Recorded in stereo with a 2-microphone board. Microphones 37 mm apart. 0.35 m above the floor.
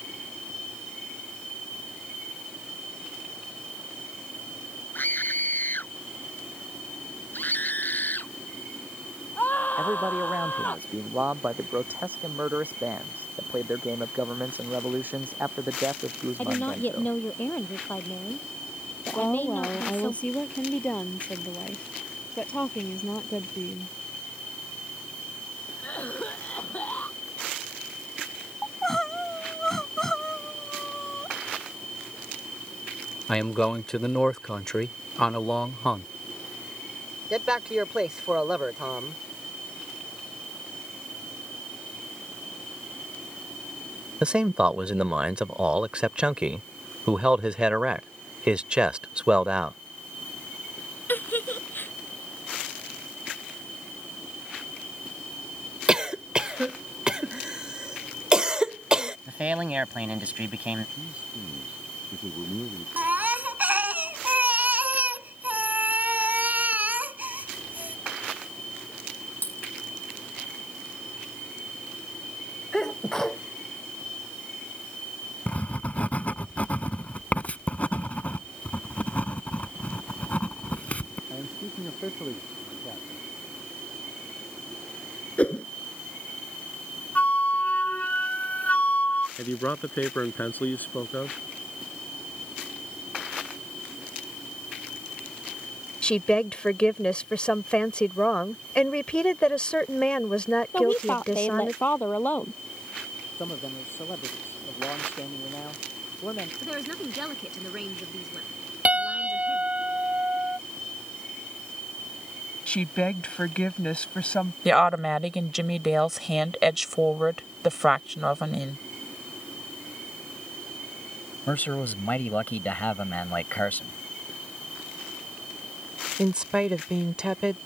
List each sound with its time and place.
5.0 s a scream: 60° left (ahead or behind); by 10.8 s 50° left (ahead or behind)
9.8 s a man speaking: 55° right (ahead or behind)
16.4 s a woman speaking: 55° left (ahead or behind)
19.1 s a woman speaking: 35° left (ahead or behind)
25.8 s a cough: 45° left (ahead or behind)
28.6 s crying: 15° left (ahead or behind)
33.3 s a man speaking: 20° left (ahead or behind)
37.3 s a man speaking: 20° right (ahead or behind)
44.2 s a man speaking: 30° right (ahead or behind)
51.1 s a giggle: 65° left (ahead or behind)
55.9 s a cough: 20° right (ahead or behind)
59.3 s a man speaking: 35° right (ahead or behind)
61.0 s a man speaking: 35° right (ahead or behind)
63.0 s a baby crying: 50° right (ahead or behind)
69.4 s a dropped coin: 50° left (ahead or behind)
72.7 s a sneeze: 15° left (ahead or behind)
75.5 s writing: 40° left (ahead or behind)
81.3 s a man speaking: 5° left (ahead or behind)
85.4 s a whoosh: 40° left (ahead or behind)
87.2 s a flute: 40° left (ahead or behind)
89.4 s a man speaking: 50° left (ahead or behind)
96.0 s a woman speaking: 30° left (ahead or behind)
100.7 s a woman speaking: 55° left (ahead or behind)
103.4 s a man speaking: 80° left
106.6 s a woman speaking: 15° right (ahead or behind)
108.8 s a piano: 35° right (ahead or behind)
112.7 s a woman speaking: 35° left (ahead or behind)
114.7 s a woman speaking: 10° right (ahead or behind)
121.5 s a man speaking: 50° left (ahead or behind)
126.2 s a woman speaking: 25° right (ahead or behind)